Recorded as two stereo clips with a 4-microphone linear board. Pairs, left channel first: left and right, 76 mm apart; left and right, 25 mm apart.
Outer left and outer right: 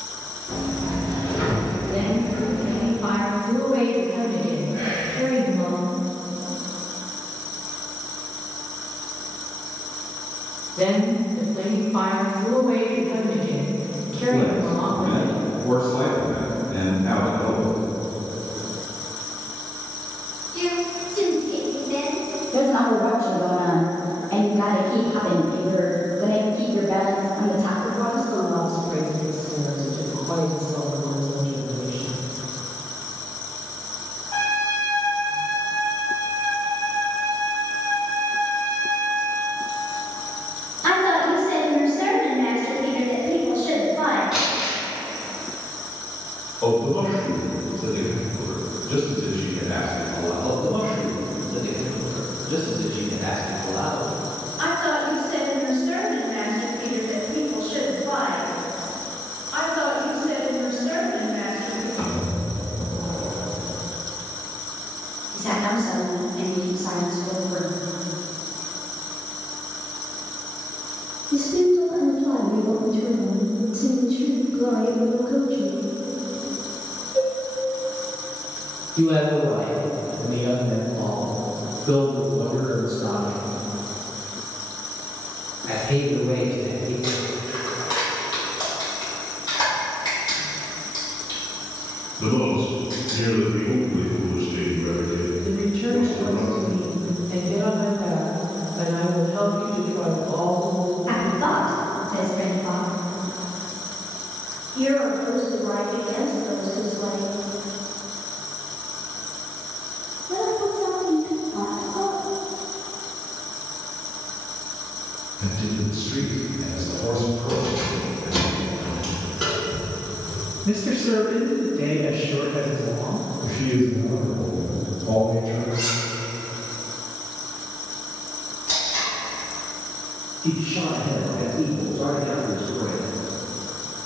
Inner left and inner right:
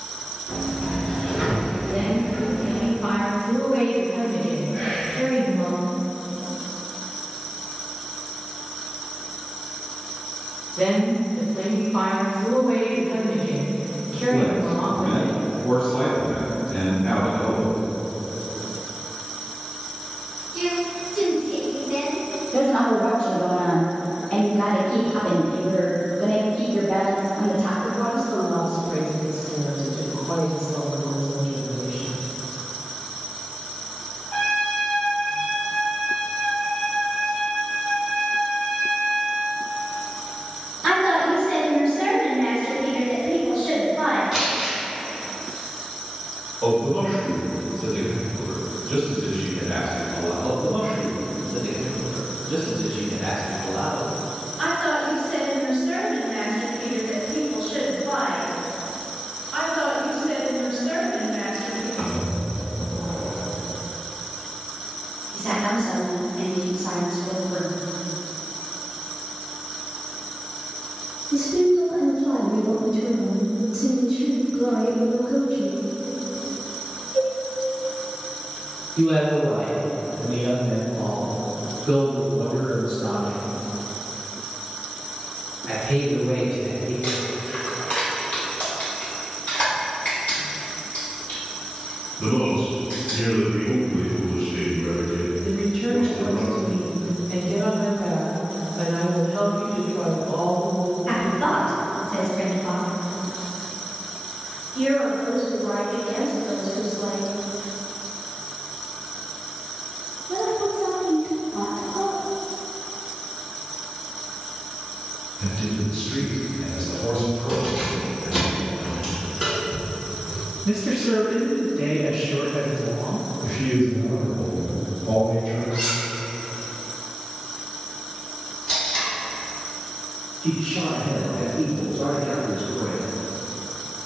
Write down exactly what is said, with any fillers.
Then you fire full rate to hydrogen. Carry blown. Then the flame fire full rate to hydrogen. Carry Flames along with it. Or slightly met, and out it opens. There's an awful rupture going on, and you gotta keep hopping if you're gonna keep your balance on the top. What is the law of separated systems that requires this law of horizontal rotation? I thought you said in your sermon, Master Peter, that people should fight. Of the mushroom, said the caterpillar, just as if she had asked to call out. Of the mushroom, said the caterpillar, just as if she had asked to call out. I thought you said in your sermon, Master Peter, that people should fight. I thought you said in your sermon, Master Peter. He sat down suddenly and kept silence for the word. The spindle and the fly we walk between them, sing the truth, glory, and will coach you. You have the right, and the young men follow, filled with wonder and astonishment. I paved the way to that people. The most, nearly the only foolish thing you ever did. Then return at once to me, and get on my back, and I will help you to try all the rules. Happy thought, says Friend Fox. Here are those who write against those who slay. Let us put something to thought. Kept into the street, and as the horse approached, the people vanished. Mister Serpent, is the day as short as it's long? She is an honorable woman. All nature. She'd shot ahead by a people, darting after his prey.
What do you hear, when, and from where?
0.5 s a sliding door: 35° left (ahead or behind), 1.7 m
1.9 s a woman speaking: 15° left (ahead or behind), 1.2 m
4.7 s whispering: 35° left (ahead or behind), 1.2 m
10.8 s a woman speaking: 15° left (ahead or behind), 1.3 m
14.3 s a man speaking: 30° left (ahead or behind), 1.5 m
20.5 s a woman speaking: 5° left (ahead or behind), 1.2 m
22.5 s a woman speaking: 40° left (ahead or behind), 1.3 m
27.8 s a woman speaking: 5° right (ahead or behind), 1.5 m
34.3 s a trumpet: 35° left (ahead or behind), 1.1 m
40.8 s a woman speaking: 20° left (ahead or behind), 1.3 m
44.3 s crumpling: 5° right (ahead or behind), 1.1 m
46.6 s a man speaking: 20° left (ahead or behind), 1.5 m
50.4 s a man speaking: 5° right (ahead or behind), 1.6 m
54.6 s a woman speaking: 25° left (ahead or behind), 1.4 m
59.5 s a woman speaking: 15° left (ahead or behind), 1.4 m
62.0 s a squeak: 55° left (ahead or behind), 1.0 m
65.3 s a woman speaking: 5° left (ahead or behind), 1.5 m
71.3 s a woman speaking: 5° right (ahead or behind), 1.3 m
77.1 s dishes clattering: 40° left (ahead or behind), 1.7 m
79.0 s a man speaking: 40° left (ahead or behind), 1.6 m
85.7 s a man speaking: 25° left (ahead or behind), 1.4 m
87.0 s crumpling: 60° left (ahead or behind), 1.3 m
92.2 s a man speaking: 35° left (ahead or behind), 1.6 m
95.4 s a woman speaking: 25° left (ahead or behind), 1.8 m
101.1 s a woman speaking: 50° left (ahead or behind), 1.8 m
104.8 s a woman speaking: 15° right (ahead or behind), 1.4 m
110.3 s a woman speaking: 40° left (ahead or behind), 1.3 m
115.4 s a man speaking: 40° left (ahead or behind), 2.0 m
117.5 s keys jangling: 5° left (ahead or behind), 1.3 m
120.7 s a man speaking: 25° right (ahead or behind), 1.1 m
123.4 s a man speaking: 50° left (ahead or behind), 1.9 m
125.7 s cutlery clinking: 50° left (ahead or behind), 1.2 m
128.7 s tape being pulled: 30° left (ahead or behind), 1.3 m
130.4 s a man speaking: 35° left (ahead or behind), 1.4 m